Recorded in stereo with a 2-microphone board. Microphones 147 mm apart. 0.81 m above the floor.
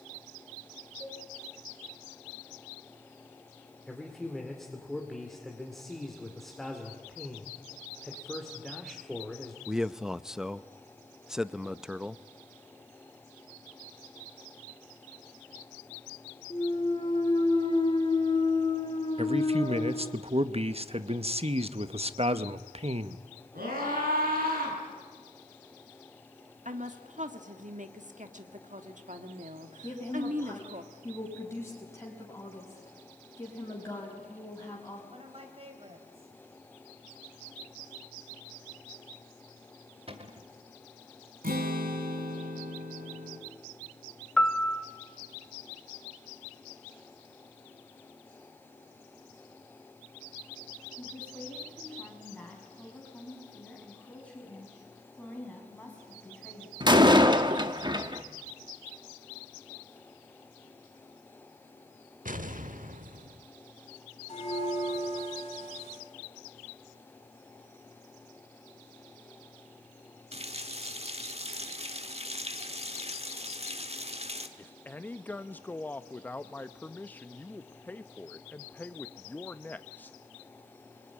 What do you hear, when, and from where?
1.0 s a cowbell: 20° right (ahead or behind), 9.5 m
3.9 s a man speaking: centre (ahead or behind), 2.5 m
9.7 s a man speaking: 5° right (ahead or behind), 0.5 m
16.5 s a clunk: 35° left (ahead or behind), 2.5 m
19.2 s a man speaking: 45° right (ahead or behind), 0.8 m
23.5 s a scream: 85° right, 8.5 m
26.6 s a woman speaking: 60° right (ahead or behind), 1.7 m
29.8 s a woman speaking: 20° left (ahead or behind), 4.5 m
35.1 s a woman speaking: 45° right (ahead or behind), 4 m
40.1 s a cupboard door: 40° right (ahead or behind), 1.6 m
41.4 s a guitar: 80° right, 3 m
44.4 s a piano: 5° left (ahead or behind), 0.9 m
51.0 s a woman speaking: 10° left (ahead or behind), 6 m
56.8 s a door slam: 30° right (ahead or behind), 1.2 m
62.2 s an explosion: 65° right (ahead or behind), 0.9 m
64.3 s a bell: 45° left (ahead or behind), 5.5 m
70.3 s a running tap: 45° right (ahead or behind), 1.3 m
74.6 s a man speaking: 10° left (ahead or behind), 0.5 m